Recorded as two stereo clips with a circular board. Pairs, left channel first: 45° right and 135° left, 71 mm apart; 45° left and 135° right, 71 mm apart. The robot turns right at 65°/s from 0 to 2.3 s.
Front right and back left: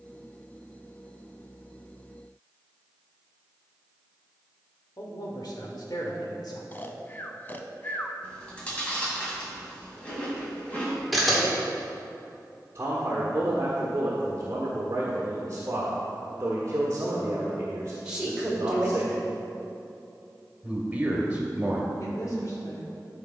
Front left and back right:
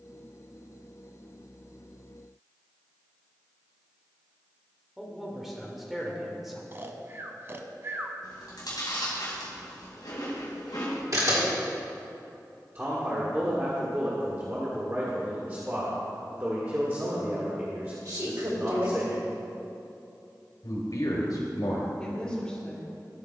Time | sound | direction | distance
5.0 | a man speaking | 50° right | 1.6 m
6.7 | snoring | 95° right | 0.6 m
8.2 | chewing | 25° left | 2.5 m
11.1 | a camera shutter | 135° right | 2 m
12.8 | a man speaking | 175° left | 1.5 m
18.1 | a woman speaking | 150° right | 2.5 m
20.6 | a man speaking | 60° left | 2 m
22.0 | a woman speaking | 30° right | 1.8 m